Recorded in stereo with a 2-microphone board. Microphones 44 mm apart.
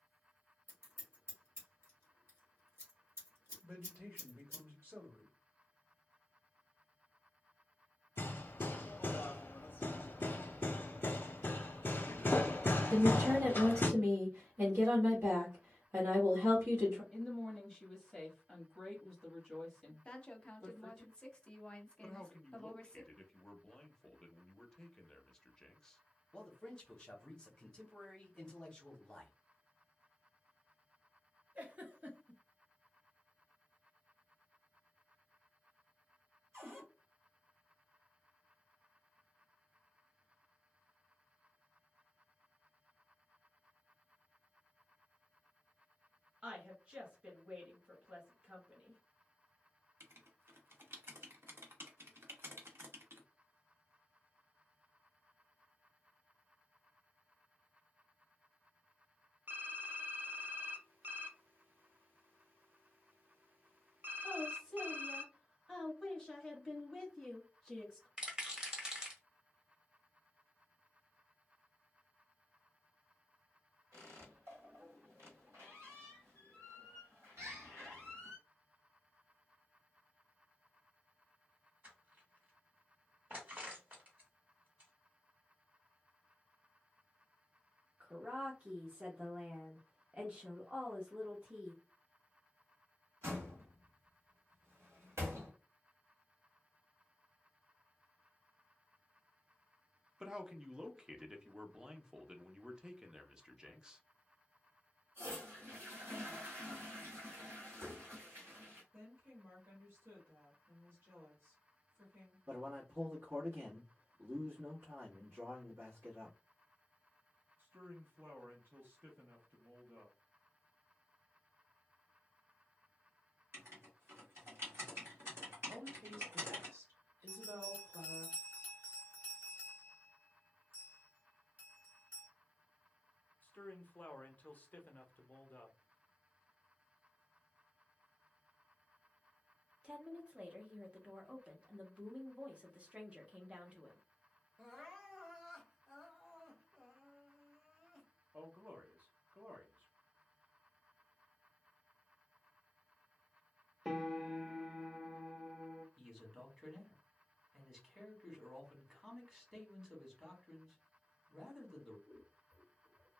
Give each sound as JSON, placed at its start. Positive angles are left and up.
{"t": 0.7, "sound": "scissors", "side_deg": -60, "distance_m": 1.3}
{"t": 3.6, "sound": "a man speaking", "side_deg": -50, "distance_m": 1.0}
{"t": 8.2, "sound": "hammering", "side_deg": 50, "distance_m": 0.6}
{"t": 12.9, "sound": "a woman speaking", "side_deg": -50, "distance_m": 1.3}
{"t": 17.1, "sound": "a woman speaking", "side_deg": -10, "distance_m": 1.2}
{"t": 20.1, "sound": "a woman speaking", "side_deg": 20, "distance_m": 0.6}
{"t": 22.0, "sound": "a man speaking", "side_deg": 10, "distance_m": 0.5}
{"t": 26.3, "sound": "a man speaking", "side_deg": 20, "distance_m": 0.9}
{"t": 31.6, "sound": "a giggle", "side_deg": -35, "distance_m": 0.7}
{"t": 36.5, "sound": "a cupboard door", "side_deg": -80, "distance_m": 1.2}
{"t": 46.4, "sound": "a woman speaking", "side_deg": -30, "distance_m": 1.2}
{"t": 50.0, "sound": "writing", "side_deg": -60, "distance_m": 0.6}
{"t": 59.5, "sound": "typing on a keyboard", "side_deg": -45, "distance_m": 0.7}
{"t": 64.2, "sound": "a woman speaking", "side_deg": -10, "distance_m": 1.2}
{"t": 68.2, "sound": "a rattle", "side_deg": -15, "distance_m": 0.8}
{"t": 73.9, "sound": "a squeak", "side_deg": -75, "distance_m": 1.4}
{"t": 77.4, "sound": "a bird", "side_deg": -75, "distance_m": 1.4}
{"t": 81.8, "sound": "crushing", "side_deg": -35, "distance_m": 1.3}
{"t": 88.0, "sound": "a woman speaking", "side_deg": -30, "distance_m": 0.8}
{"t": 93.2, "sound": "a door slam", "side_deg": -70, "distance_m": 1.5}
{"t": 100.2, "sound": "a man speaking", "side_deg": -15, "distance_m": 0.5}
{"t": 105.2, "sound": "a toilet flushing", "side_deg": -60, "distance_m": 1.2}
{"t": 108.9, "sound": "a woman speaking", "side_deg": -50, "distance_m": 1.4}
{"t": 112.5, "sound": "a man speaking", "side_deg": -55, "distance_m": 1.1}
{"t": 117.6, "sound": "a man speaking", "side_deg": -45, "distance_m": 0.7}
{"t": 123.5, "sound": "writing", "side_deg": -65, "distance_m": 1.3}
{"t": 125.7, "sound": "a woman speaking", "side_deg": -70, "distance_m": 1.0}
{"t": 127.3, "sound": "a bell", "side_deg": -40, "distance_m": 1.6}
{"t": 133.4, "sound": "a man speaking", "side_deg": 35, "distance_m": 0.6}
{"t": 139.8, "sound": "a woman speaking", "side_deg": -25, "distance_m": 0.8}
{"t": 144.6, "sound": "crying", "side_deg": -10, "distance_m": 0.8}
{"t": 148.3, "sound": "a man speaking", "side_deg": -35, "distance_m": 0.8}
{"t": 153.8, "sound": "a piano", "side_deg": -10, "distance_m": 0.6}
{"t": 156.0, "sound": "a man speaking", "side_deg": -10, "distance_m": 1.3}
{"t": 162.1, "sound": "scissors", "side_deg": -60, "distance_m": 1.7}